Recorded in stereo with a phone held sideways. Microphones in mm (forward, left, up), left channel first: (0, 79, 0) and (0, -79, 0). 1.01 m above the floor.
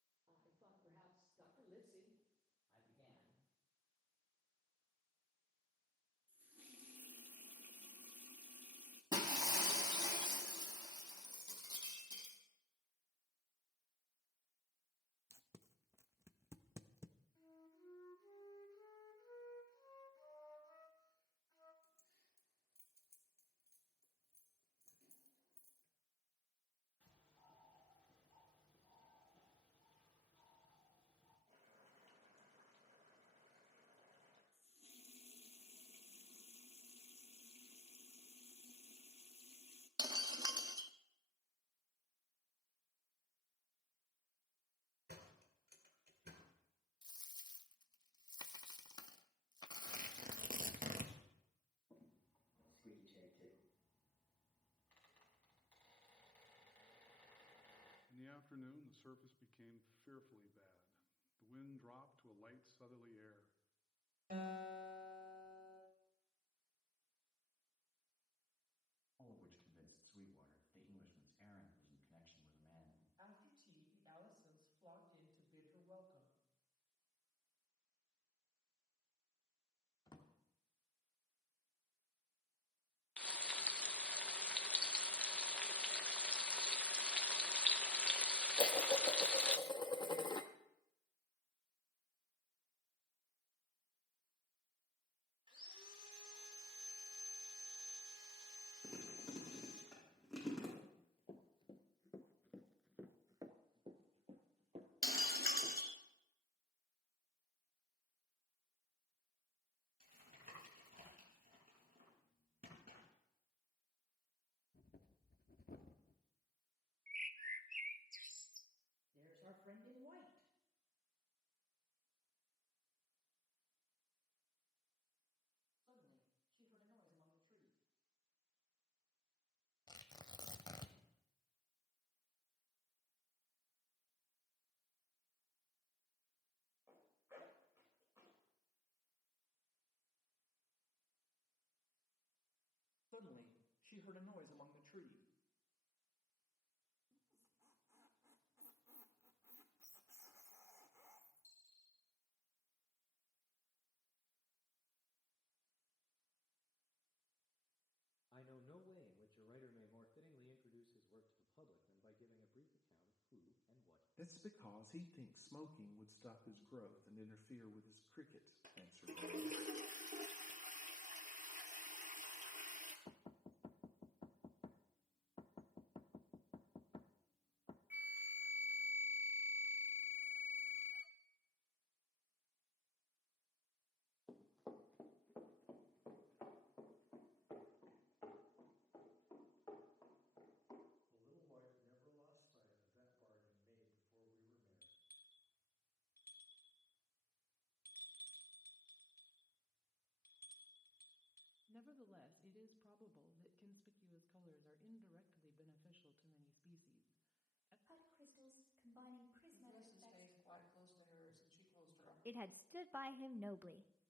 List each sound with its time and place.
0.3 s a man speaking: 35° right (ahead or behind), 4 m; by 3.4 s 15° left (ahead or behind), 6.5 m
6.3 s a running tap: 10° right (ahead or behind), 1.2 m
9.1 s breaking glass: 25° right (ahead or behind), 3.5 m
15.3 s tape being pulled: 15° right (ahead or behind), 0.6 m
17.4 s a flute: 25° left (ahead or behind), 2 m
21.8 s keys jangling: 75° right (ahead or behind), 1.9 m
27.0 s a bird: 10° left (ahead or behind), 6.5 m
31.5 s boiling: 45° right (ahead or behind), 5 m
34.5 s a running tap: 40° left (ahead or behind), 0.7 m
40.0 s breaking glass: 25° right (ahead or behind), 0.6 m
45.1 s a door slam: 85° right, 2.5 m
47.0 s a dropped coin: 25° left (ahead or behind), 0.6 m
49.9 s tearing paper: 55° right (ahead or behind), 1.2 m
51.9 s a squeak: 10° left (ahead or behind), 5.5 m
58.1 s a man speaking: 5° left (ahead or behind), 1.2 m
64.3 s a guitar: 65° right (ahead or behind), 4.5 m
69.2 s a man speaking: 10° left (ahead or behind), 5 m
73.2 s a woman speaking: 30° right (ahead or behind), 6 m
80.1 s a drawer: 30° left (ahead or behind), 1.5 m
83.2 s frying: 10° left (ahead or behind), 0.7 m
88.6 s dishes clattering: 30° left (ahead or behind), 0.8 m
95.5 s sawing: 35° right (ahead or behind), 4 m
98.8 s chewing: centre (ahead or behind), 8 m
100.8 s running footsteps: 40° left (ahead or behind), 1.7 m; by 105.8 s 50° right (ahead or behind), 2.5 m
105.0 s breaking glass: 75° right (ahead or behind), 2.5 m
110.0 s tapping: 65° right (ahead or behind), 5.5 m
114.7 s breathing: 75° left (ahead or behind), 1.0 m
117.1 s a bird: 55° right (ahead or behind), 0.7 m
119.1 s a man speaking: 65° right (ahead or behind), 2.5 m
125.8 s a man speaking: 35° right (ahead or behind), 9 m
129.9 s tearing paper: 25° left (ahead or behind), 0.9 m
136.9 s a zipper: 20° right (ahead or behind), 5 m
143.1 s a man speaking: 55° left (ahead or behind), 2 m
147.1 s a squeak: 15° right (ahead or behind), 1.2 m
151.4 s a dropped coin: 45° right (ahead or behind), 8 m
158.3 s a man speaking: 30° left (ahead or behind), 1.2 m
164.2 s a man speaking: 15° left (ahead or behind), 1.1 m
168.6 s a toilet flushing: 50° right (ahead or behind), 1.2 m
173.1 s knocking: 35° left (ahead or behind), 0.5 m
177.9 s a flute: 10° right (ahead or behind), 0.7 m
184.3 s running footsteps: centre (ahead or behind), 1.4 m; by 190.8 s 20° left (ahead or behind), 8.5 m
191.1 s a man speaking: 20° right (ahead or behind), 7.5 m
194.8 s a bell: 75° left (ahead or behind), 3 m
201.7 s a woman speaking: 10° right (ahead or behind), 1.6 m
207.9 s a woman speaking: 15° right (ahead or behind), 6 m
209.5 s a woman speaking: 30° left (ahead or behind), 5 m
212.2 s a woman speaking: 10° right (ahead or behind), 0.7 m